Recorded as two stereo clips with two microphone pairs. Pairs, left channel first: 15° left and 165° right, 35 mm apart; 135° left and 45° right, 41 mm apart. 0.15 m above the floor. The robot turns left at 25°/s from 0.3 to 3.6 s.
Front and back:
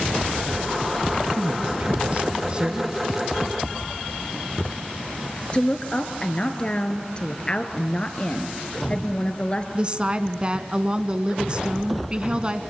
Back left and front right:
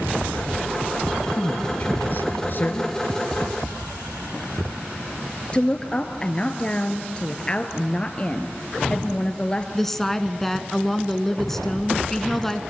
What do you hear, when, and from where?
1.4 s a man speaking: 175° left, 2 m; by 2.9 s 135° left, 2 m
5.5 s a woman speaking: 75° left, 2.0 m
9.8 s a woman speaking: 150° right, 1.2 m